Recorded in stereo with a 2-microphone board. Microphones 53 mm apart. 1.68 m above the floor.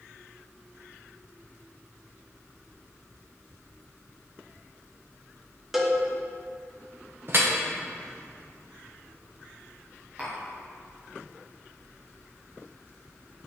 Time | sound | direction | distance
5.7 | a cowbell | 5° right (ahead or behind) | 1.0 m
7.3 | dripping | 45° right (ahead or behind) | 0.8 m
10.2 | tapping | 25° right (ahead or behind) | 2 m